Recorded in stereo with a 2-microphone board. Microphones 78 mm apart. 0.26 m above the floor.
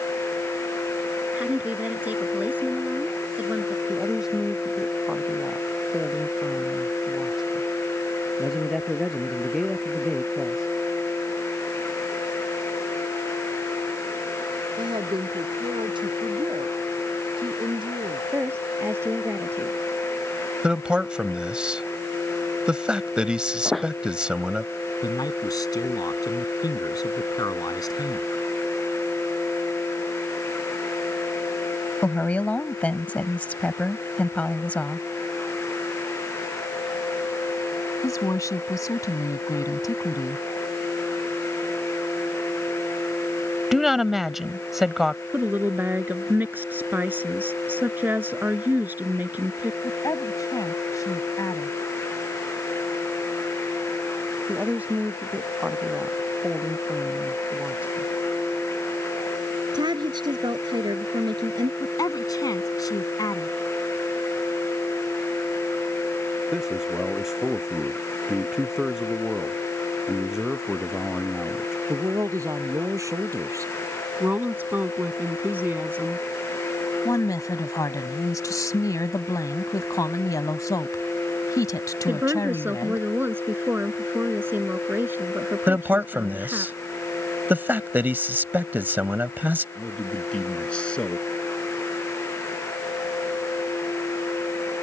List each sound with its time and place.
1.3 s a woman speaking: 20° right (ahead or behind)
3.9 s a woman speaking: 10° right (ahead or behind)
8.4 s a man speaking: 5° right (ahead or behind)
14.8 s a woman speaking: 80° right
18.3 s a woman speaking: 30° right (ahead or behind)
20.6 s a man speaking: 15° right (ahead or behind)
23.6 s a squeak: centre (ahead or behind)
25.0 s a man speaking: 55° left (ahead or behind)
32.0 s a woman speaking: 20° left (ahead or behind)
38.0 s a woman speaking: 45° left (ahead or behind)
43.7 s a woman speaking: 5° right (ahead or behind)
45.3 s a woman speaking: 25° right (ahead or behind)
49.8 s a woman speaking: 45° left (ahead or behind)
54.5 s a woman speaking: 20° right (ahead or behind)
59.7 s a woman speaking: 70° right (ahead or behind)
61.8 s a woman speaking: 50° left (ahead or behind)
66.5 s a man speaking: 5° right (ahead or behind)
71.9 s a man speaking: 40° right (ahead or behind)
74.2 s a woman speaking: 25° right (ahead or behind)
77.0 s a woman speaking: 45° left (ahead or behind)
82.1 s a woman speaking: 25° right (ahead or behind)
85.7 s a man speaking: 25° right (ahead or behind)
89.8 s a man speaking: 15° left (ahead or behind)